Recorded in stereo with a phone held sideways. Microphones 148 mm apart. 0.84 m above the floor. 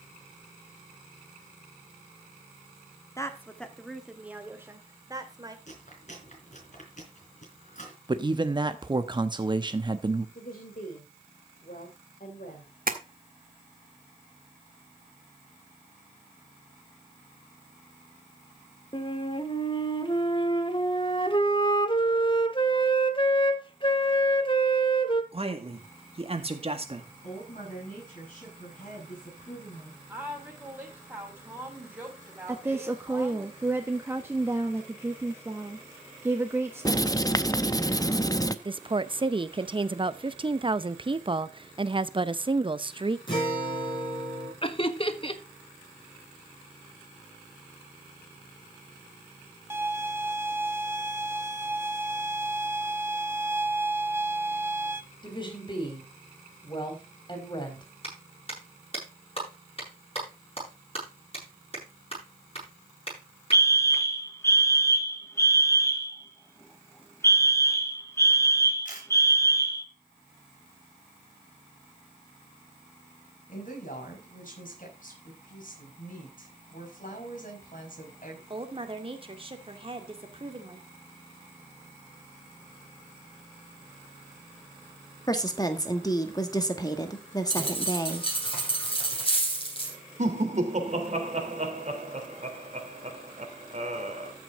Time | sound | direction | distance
3.2 | a woman speaking | 20° left (ahead or behind) | 1.4 m
5.7 | chewing | 55° left (ahead or behind) | 4 m
8.1 | a man speaking | 30° right (ahead or behind) | 0.8 m
10.3 | a woman speaking | 70° left (ahead or behind) | 2.5 m
12.9 | tapping | 75° right (ahead or behind) | 1.5 m
18.9 | a flute | 35° left (ahead or behind) | 1.3 m
25.3 | a man speaking | 40° right (ahead or behind) | 1.8 m
27.2 | a woman speaking | 60° left (ahead or behind) | 7 m
30.1 | a woman speaking | 10° right (ahead or behind) | 5.5 m
32.5 | a woman speaking | 15° right (ahead or behind) | 1.1 m
36.9 | writing | 25° left (ahead or behind) | 0.7 m
38.6 | a woman speaking | 35° right (ahead or behind) | 0.7 m
43.3 | a guitar | 30° left (ahead or behind) | 7 m
44.6 | laughter | 40° left (ahead or behind) | 1.3 m
49.7 | a violin | 15° right (ahead or behind) | 0.9 m
55.2 | a woman speaking | 30° left (ahead or behind) | 3.5 m
58.0 | a clap | 40° left (ahead or behind) | 7.5 m
63.5 | a fire alarm | 20° left (ahead or behind) | 1.3 m
68.8 | a camera shutter | 60° left (ahead or behind) | 5.5 m
73.5 | a woman speaking | 65° left (ahead or behind) | 6 m
78.5 | a woman speaking | 35° right (ahead or behind) | 2 m
85.3 | a woman speaking | 25° left (ahead or behind) | 1.8 m
87.5 | a dropped coin | 40° left (ahead or behind) | 6.5 m
90.2 | laughter | 50° right (ahead or behind) | 3 m